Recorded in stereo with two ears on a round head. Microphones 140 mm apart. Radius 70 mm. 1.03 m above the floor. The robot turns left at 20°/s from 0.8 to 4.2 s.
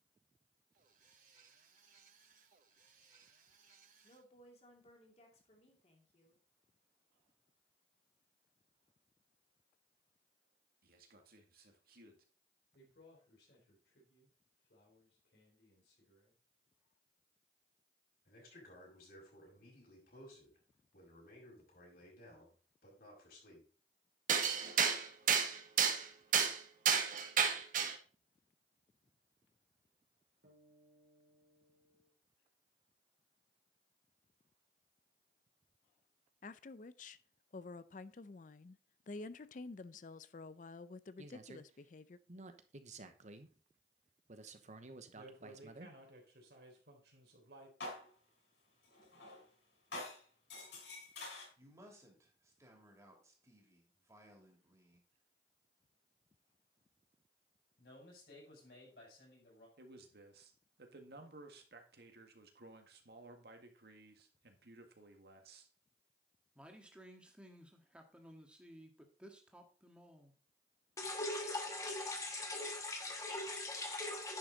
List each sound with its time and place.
4.0 s a woman speaking: 45° left (ahead or behind), 2.5 m; by 6.4 s 40° left (ahead or behind), 2.5 m
10.8 s a man speaking: 65° right (ahead or behind), 2 m
12.7 s a man speaking: 80° left, 3.5 m
18.2 s a man speaking: 65° left (ahead or behind), 6 m
24.3 s hammering: 55° right (ahead or behind), 1.2 m
30.4 s a guitar: 70° right (ahead or behind), 4 m
36.4 s a woman speaking: 50° left (ahead or behind), 0.5 m
41.2 s a man speaking: 45° right (ahead or behind), 1.1 m
45.1 s a man speaking: 70° right (ahead or behind), 3.5 m
47.8 s dishes clattering: 85° left, 6 m
51.6 s a man speaking: 20° right (ahead or behind), 3 m
57.8 s a man speaking: 70° left (ahead or behind), 6.5 m
59.8 s a man speaking: 70° right (ahead or behind), 1.8 m
66.5 s a man speaking: 5° right (ahead or behind), 1.7 m
71.0 s dripping: 20° left (ahead or behind), 1.4 m